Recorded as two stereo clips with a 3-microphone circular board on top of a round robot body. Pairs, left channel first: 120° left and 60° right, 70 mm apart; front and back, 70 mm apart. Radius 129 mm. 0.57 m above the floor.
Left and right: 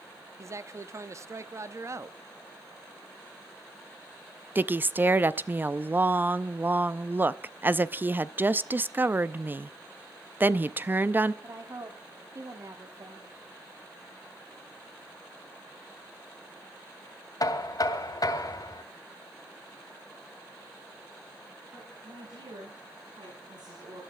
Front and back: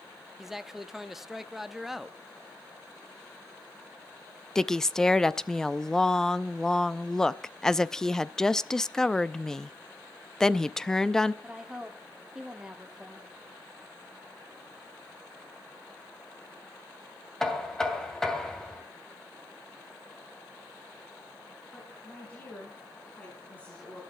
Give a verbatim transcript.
He's actually trying to strike Roger out. Dickie stared at me a long, long look, as if he had just discovered me. Then he turned on... But I hope he will never fall. My dear, Missus Orr.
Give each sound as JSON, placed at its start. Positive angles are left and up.
{"t": 0.4, "sound": "a man speaking", "azimuth_deg": -95, "distance_m": 1.0}
{"t": 4.5, "sound": "a woman speaking", "azimuth_deg": -75, "distance_m": 0.7}
{"t": 11.4, "sound": "a woman speaking", "azimuth_deg": -100, "distance_m": 1.5}
{"t": 17.4, "sound": "knocking", "azimuth_deg": 85, "distance_m": 2.5}
{"t": 21.7, "sound": "a woman speaking", "azimuth_deg": -70, "distance_m": 6.5}